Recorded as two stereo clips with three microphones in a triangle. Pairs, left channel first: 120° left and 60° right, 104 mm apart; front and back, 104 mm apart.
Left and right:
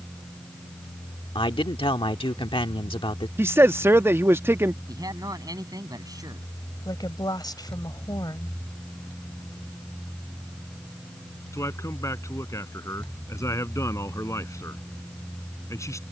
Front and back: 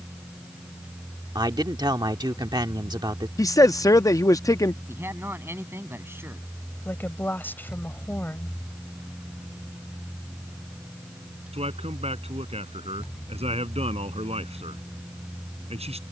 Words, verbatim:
I didn't tell my two companions about this. He says, sir, that he was taken... He had not anything but a shirt. Like a blast from a horn. So I've come back to look after her, as I have done all her life, sir. And she's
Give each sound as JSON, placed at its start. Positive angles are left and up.
{"t": 1.4, "sound": "a man speaking", "azimuth_deg": 140}
{"t": 3.4, "sound": "a man speaking", "azimuth_deg": -15}
{"t": 4.9, "sound": "a man speaking", "azimuth_deg": -115}
{"t": 6.8, "sound": "a woman speaking", "azimuth_deg": 70}
{"t": 11.5, "sound": "a man speaking", "azimuth_deg": 180}